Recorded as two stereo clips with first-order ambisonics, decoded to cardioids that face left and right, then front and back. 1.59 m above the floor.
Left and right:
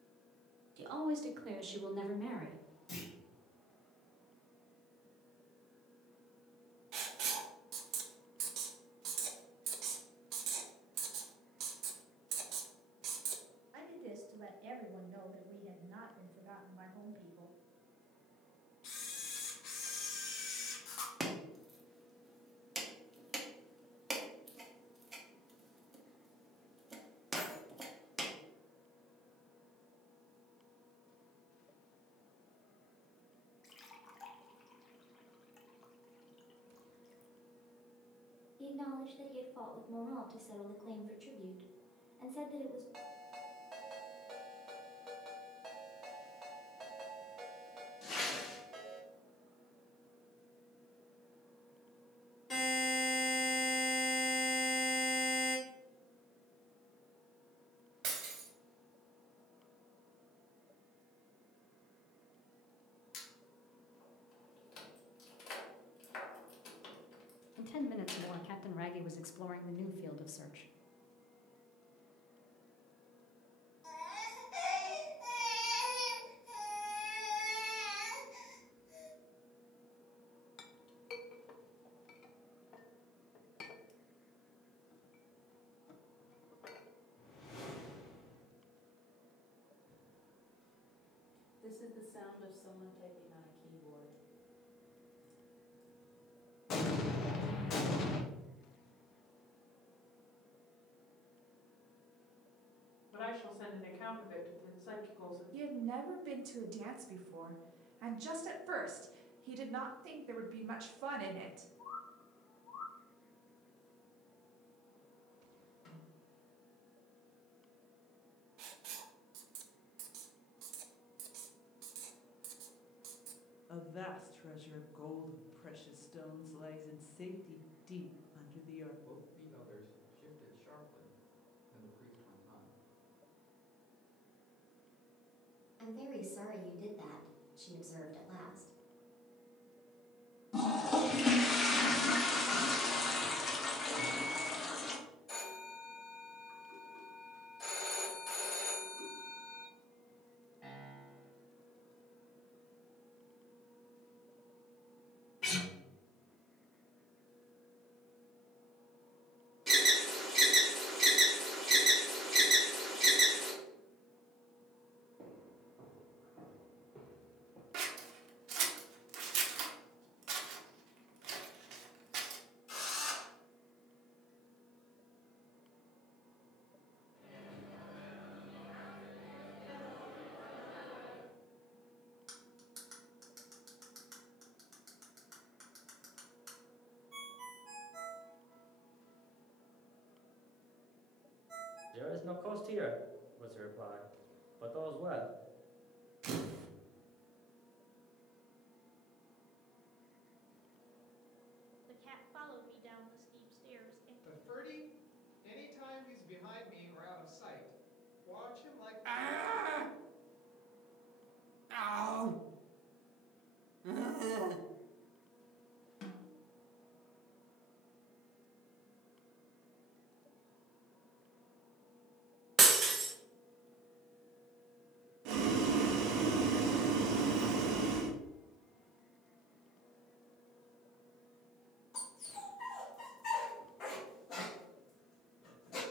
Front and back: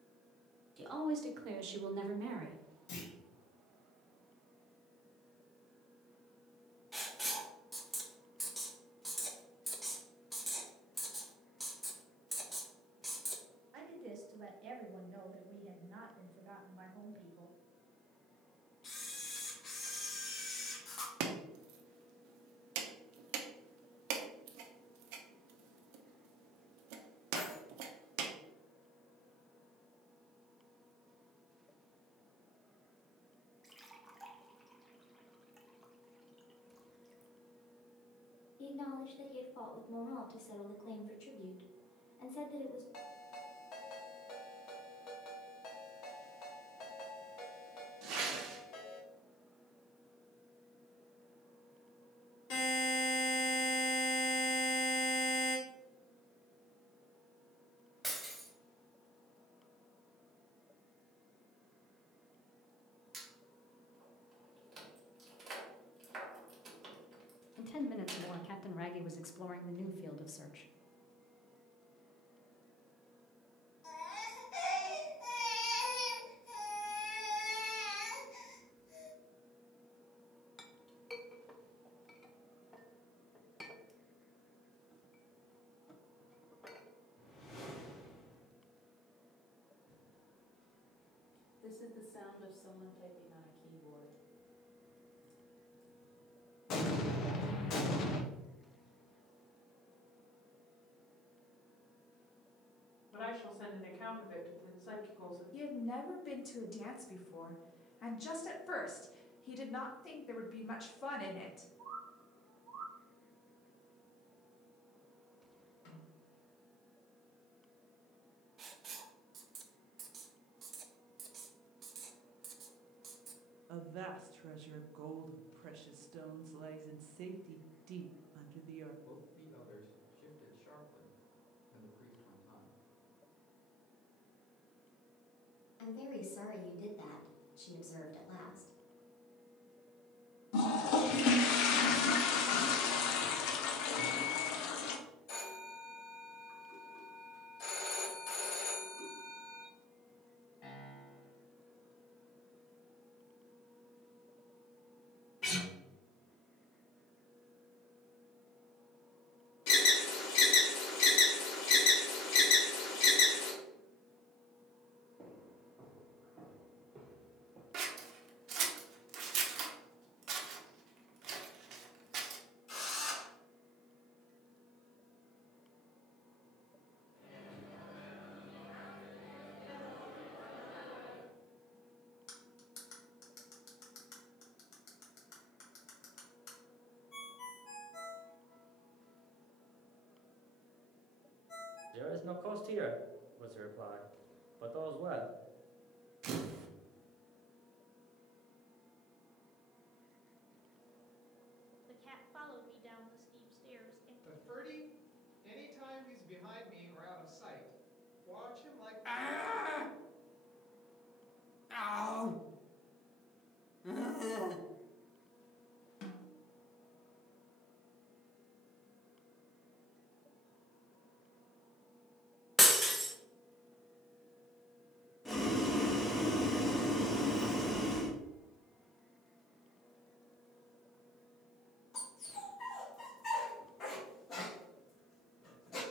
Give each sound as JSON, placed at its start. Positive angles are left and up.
{"t": 0.8, "sound": "a woman speaking", "azimuth_deg": -105, "distance_m": 1.3}
{"t": 2.9, "sound": "a clunk", "azimuth_deg": 20, "distance_m": 1.8}
{"t": 6.9, "sound": "writing", "azimuth_deg": -90, "distance_m": 0.7}
{"t": 13.7, "sound": "a woman speaking", "azimuth_deg": -130, "distance_m": 1.1}
{"t": 18.8, "sound": "a camera shutter", "azimuth_deg": 60, "distance_m": 1.0}
{"t": 21.2, "sound": "chopping", "azimuth_deg": -170, "distance_m": 0.7}
{"t": 27.3, "sound": "keys jangling", "azimuth_deg": 0, "distance_m": 2.0}
{"t": 33.6, "sound": "a splash", "azimuth_deg": 90, "distance_m": 0.5}
{"t": 38.6, "sound": "a woman speaking", "azimuth_deg": 5, "distance_m": 1.8}
{"t": 42.9, "sound": "a ringtone", "azimuth_deg": -25, "distance_m": 1.2}
{"t": 48.0, "sound": "a whoosh", "azimuth_deg": 150, "distance_m": 1.1}
{"t": 52.5, "sound": "a buzzer", "azimuth_deg": 20, "distance_m": 2.0}
{"t": 58.0, "sound": "breaking glass", "azimuth_deg": -90, "distance_m": 1.6}
{"t": 63.1, "sound": "a squeak", "azimuth_deg": 115, "distance_m": 1.2}
{"t": 67.6, "sound": "a woman speaking", "azimuth_deg": 60, "distance_m": 0.6}
{"t": 73.8, "sound": "a baby crying", "azimuth_deg": 25, "distance_m": 2.5}
{"t": 80.6, "sound": "a clink", "azimuth_deg": 70, "distance_m": 0.5}
{"t": 87.2, "sound": "a whoosh", "azimuth_deg": 40, "distance_m": 2.0}
{"t": 89.9, "sound": "typing on a keyboard", "azimuth_deg": 15, "distance_m": 1.4}
{"t": 96.7, "sound": "an explosion", "azimuth_deg": 40, "distance_m": 0.7}
{"t": 103.1, "sound": "a woman speaking", "azimuth_deg": 60, "distance_m": 1.8}
{"t": 105.5, "sound": "a woman speaking", "azimuth_deg": -60, "distance_m": 0.8}
{"t": 111.8, "sound": "a bird", "azimuth_deg": 125, "distance_m": 0.7}
{"t": 115.8, "sound": "a snare drum", "azimuth_deg": 20, "distance_m": 2.5}
{"t": 118.6, "sound": "writing", "azimuth_deg": -115, "distance_m": 0.5}
{"t": 123.7, "sound": "a woman speaking", "azimuth_deg": 155, "distance_m": 0.6}
{"t": 129.1, "sound": "a man speaking", "azimuth_deg": 0, "distance_m": 1.7}
{"t": 135.8, "sound": "a woman speaking", "azimuth_deg": 0, "distance_m": 2.0}
{"t": 140.5, "sound": "a toilet flushing", "azimuth_deg": 20, "distance_m": 0.6}
{"t": 144.0, "sound": "a microwave", "azimuth_deg": 15, "distance_m": 1.9}
{"t": 145.3, "sound": "a phone ringing", "azimuth_deg": 15, "distance_m": 2.5}
{"t": 150.6, "sound": "a piano", "azimuth_deg": 0, "distance_m": 2.0}
{"t": 155.4, "sound": "a guitar", "azimuth_deg": 50, "distance_m": 1.6}
{"t": 159.7, "sound": "an alarm", "azimuth_deg": -5, "distance_m": 1.6}
{"t": 165.2, "sound": "footsteps", "azimuth_deg": -80, "distance_m": 1.8}
{"t": 167.7, "sound": "scissors", "azimuth_deg": -130, "distance_m": 0.8}
{"t": 172.7, "sound": "a drill", "azimuth_deg": 55, "distance_m": 1.7}
{"t": 177.1, "sound": "a microwave", "azimuth_deg": 15, "distance_m": 1.8}
{"t": 182.3, "sound": "cutlery clinking", "azimuth_deg": -10, "distance_m": 1.8}
{"t": 187.1, "sound": "a ringtone", "azimuth_deg": -30, "distance_m": 1.3}
{"t": 191.9, "sound": "a man speaking", "azimuth_deg": -155, "distance_m": 0.9}
{"t": 196.2, "sound": "a camera shutter", "azimuth_deg": -130, "distance_m": 0.6}
{"t": 201.9, "sound": "a woman speaking", "azimuth_deg": -100, "distance_m": 0.7}
{"t": 204.2, "sound": "a woman speaking", "azimuth_deg": 85, "distance_m": 1.3}
{"t": 209.1, "sound": "a shout", "azimuth_deg": -70, "distance_m": 0.6}
{"t": 216.0, "sound": "a snare drum", "azimuth_deg": 40, "distance_m": 1.0}
{"t": 222.6, "sound": "breaking glass", "azimuth_deg": -75, "distance_m": 0.7}
{"t": 225.2, "sound": "boiling", "azimuth_deg": -80, "distance_m": 0.8}
{"t": 231.9, "sound": "a dog barking", "azimuth_deg": 50, "distance_m": 1.6}